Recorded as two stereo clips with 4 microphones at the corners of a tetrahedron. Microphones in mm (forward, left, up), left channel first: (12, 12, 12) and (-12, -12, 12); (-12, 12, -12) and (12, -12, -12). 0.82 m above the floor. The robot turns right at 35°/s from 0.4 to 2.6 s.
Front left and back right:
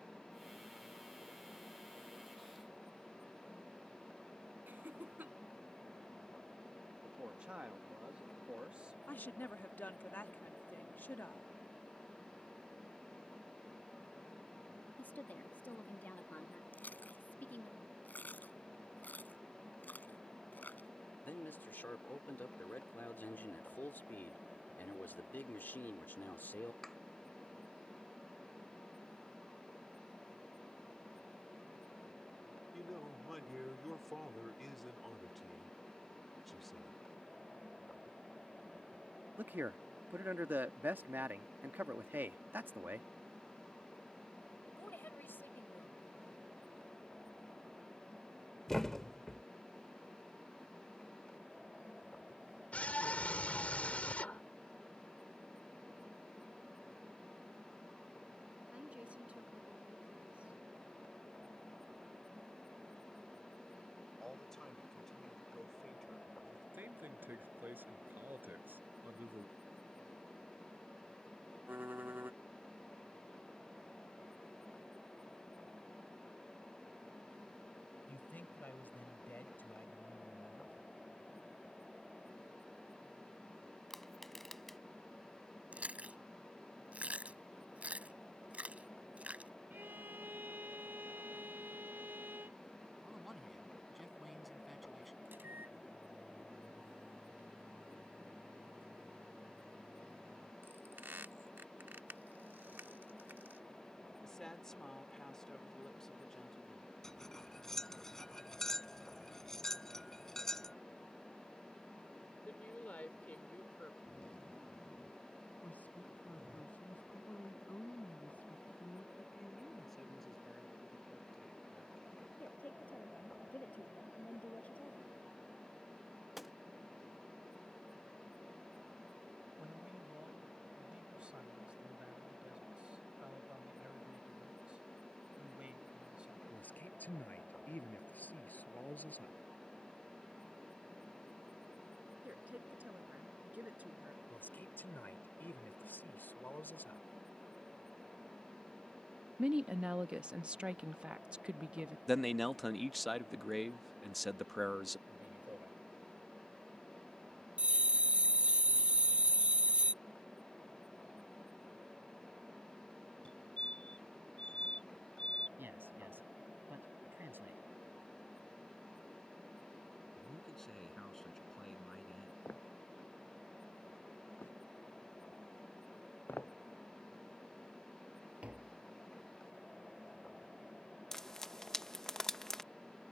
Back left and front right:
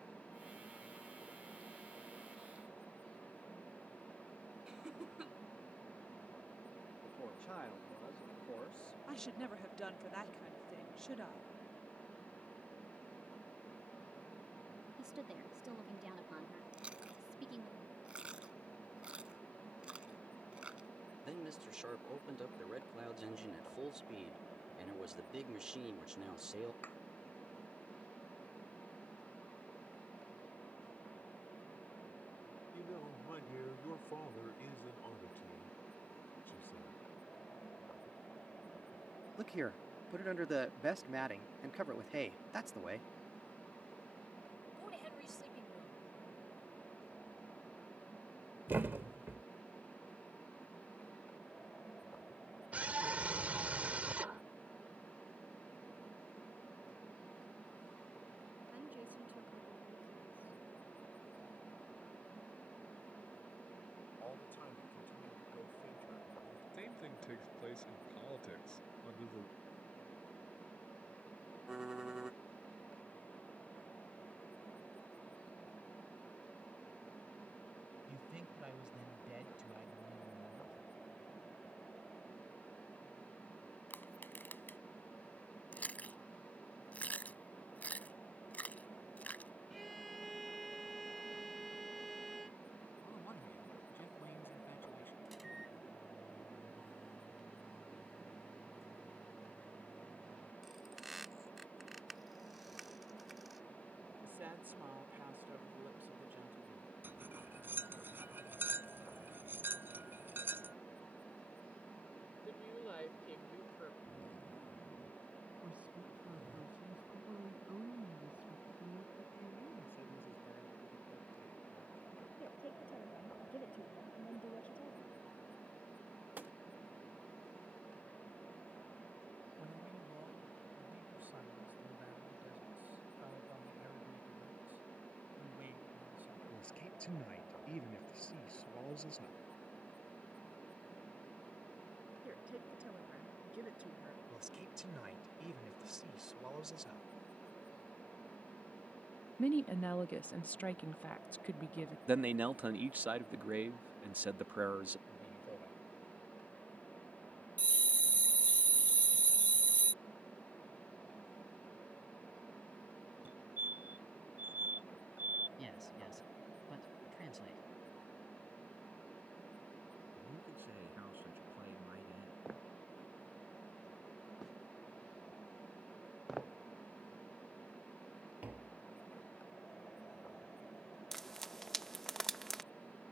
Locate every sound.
4.7 s laughter: 115° right
7.0 s a man speaking: straight behind
9.1 s a woman speaking: 65° left
15.0 s a woman speaking: 25° left
16.7 s chewing: 15° left
21.2 s a man speaking: 25° left
26.8 s a thud: 125° left
32.7 s a man speaking: 130° left
39.4 s a man speaking: 125° right
44.7 s a woman speaking: 55° left
48.7 s a thud: 30° right
52.7 s a scream: straight ahead
58.7 s a woman speaking: 85° right
64.2 s a man speaking: 120° left
66.7 s a man speaking: 160° right
71.7 s typing on a keyboard: 120° right
78.1 s a man speaking: 20° left
83.9 s crushing: 130° left
85.7 s chewing: 175° left
89.7 s a violin: 140° right
93.0 s a man speaking: 135° left
95.2 s a microwave: 135° right
100.6 s a squeak: 130° right
104.2 s a woman speaking: 30° right
107.0 s cutlery clinking: 30° right
112.3 s a woman speaking: 85° left
114.0 s a zipper: 95° left
115.6 s a woman speaking: 5° left
119.2 s a man speaking: 125° left
122.4 s a woman speaking: 90° left
126.4 s a gunshot: 50° right
129.6 s a man speaking: 75° right
136.5 s a man speaking: 80° left
142.2 s a woman speaking: 95° right
144.3 s a man speaking: 30° left
149.4 s a woman speaking: 170° left
152.1 s a man speaking: 45° right
155.1 s a man speaking: straight behind
157.6 s a bell: 175° left
163.2 s a fire alarm: 15° right
165.6 s a man speaking: 140° right
170.2 s a man speaking: 35° right
172.4 s footsteps: 50° left
178.4 s tapping: 85° right
181.1 s frying: 80° left